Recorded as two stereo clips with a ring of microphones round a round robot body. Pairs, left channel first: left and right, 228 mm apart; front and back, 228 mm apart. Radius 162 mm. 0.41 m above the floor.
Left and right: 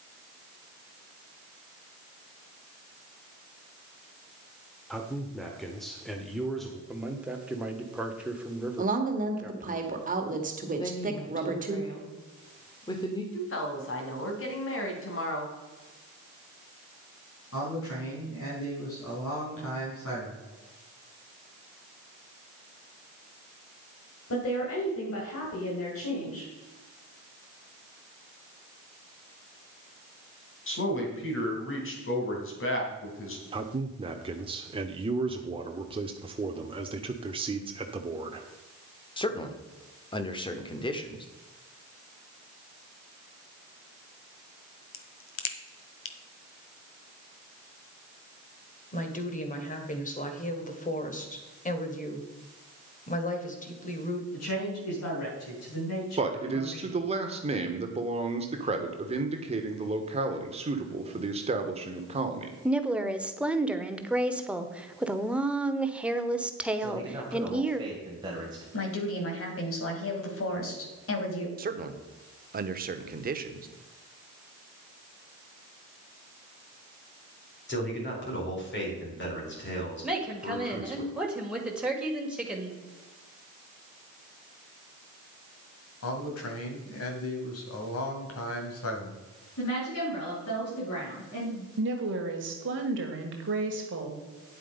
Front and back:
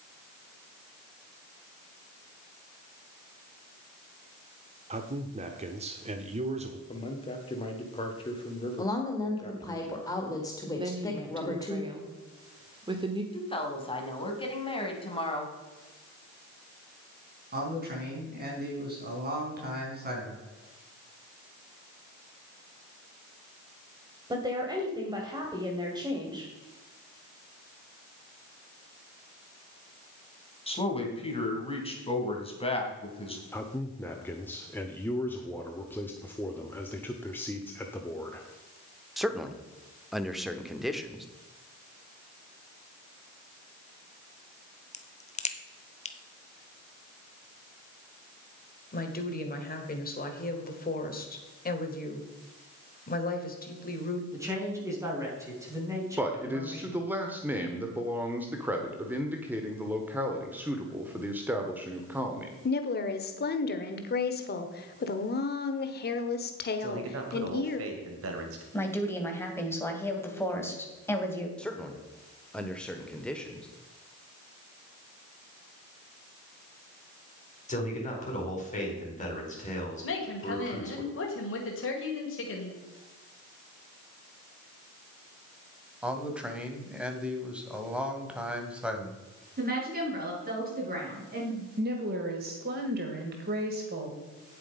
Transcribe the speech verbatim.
Hutton napkins and ewers. A month after my departure from River, Along a length of Captain pipe or Mark. outlets to which Then you thick went to rubber tube aquarium. With the new fellows I know are getting married tomorrow. On the train, Andy was a long time silent. but they are anything but happy in their change. Slowly, Peter reached over his back with his Hutton napkins and ewers of water were placed before them as they took their seats at the board. Certainly, under certain conditions. My duty and my happiness lie here with the forest and with you. My life is deeply rooted. The change is directed to the nature. But it is to the last name that belongs the credit of indicating the locality suitable for the establishing of colony. Nibbler is slender and graceful, with a long, hairless tail so and ears. My duty and my happiness lie here with the forest and with you. Certainly, under certain conditions. Still, he could not put a whole faith in veterans' tales. Make him come in and put him with the turkeys and chickens. On the train, Andy was a long time silent. The magic umbrella fell to the ground, and Nibbler is slender and graceful,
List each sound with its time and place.
4.9 s a man speaking: 175° left, 1.0 m
6.9 s a man speaking: 15° right, 1.3 m
8.8 s a woman speaking: 65° right, 1.6 m
10.8 s a woman speaking: 140° left, 1.2 m
13.3 s a woman speaking: 65° left, 3 m
17.5 s a man speaking: 135° left, 4 m
24.3 s a woman speaking: 110° left, 2 m
30.7 s a man speaking: 65° left, 3 m
33.5 s a man speaking: 70° right, 0.8 m
39.2 s a man speaking: 90° left, 1.0 m
44.9 s a crack: 60° left, 1.2 m
48.9 s a woman speaking: 40° left, 2 m
54.3 s a man speaking: 105° left, 5 m
56.2 s a man speaking: 105° right, 1.2 m
62.6 s a woman speaking: 5° right, 1.1 m
66.8 s a man speaking: 165° right, 1.8 m
68.7 s a woman speaking: 80° left, 2.5 m
71.6 s a man speaking: 85° right, 0.9 m
77.7 s a man speaking: 55° left, 4.5 m
80.0 s a woman speaking: 5° right, 1.9 m
86.0 s a man speaking: 95° left, 2.5 m
89.6 s a woman speaking: 130° left, 5.5 m
91.8 s a woman speaking: 130° right, 1.6 m